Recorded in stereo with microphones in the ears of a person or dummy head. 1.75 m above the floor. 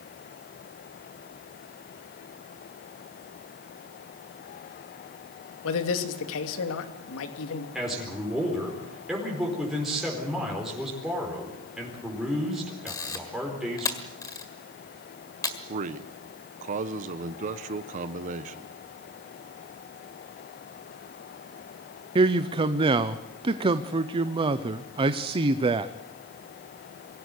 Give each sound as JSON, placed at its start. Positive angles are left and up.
{"t": 5.6, "sound": "a man speaking", "side_deg": 75, "distance_m": 2.5}
{"t": 7.8, "sound": "a man speaking", "side_deg": 0, "distance_m": 4.5}
{"t": 12.9, "sound": "a camera shutter", "side_deg": 20, "distance_m": 1.9}
{"t": 15.7, "sound": "a man speaking", "side_deg": -40, "distance_m": 1.2}
{"t": 22.1, "sound": "a man speaking", "side_deg": -25, "distance_m": 0.7}